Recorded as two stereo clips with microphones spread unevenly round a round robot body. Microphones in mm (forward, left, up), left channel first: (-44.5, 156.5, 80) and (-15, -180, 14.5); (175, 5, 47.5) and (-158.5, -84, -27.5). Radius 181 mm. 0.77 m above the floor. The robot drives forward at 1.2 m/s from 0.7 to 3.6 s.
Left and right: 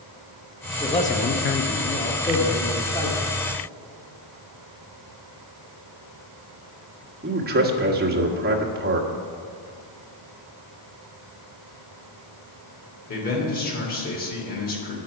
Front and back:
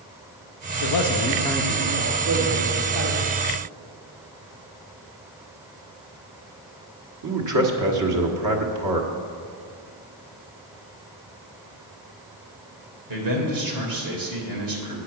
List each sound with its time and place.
0.7 s a man speaking: 10° left, 1.1 m; by 3.3 s 175° left, 2.5 m
7.2 s a man speaking: 140° right, 1.5 m
13.1 s a man speaking: 160° left, 3 m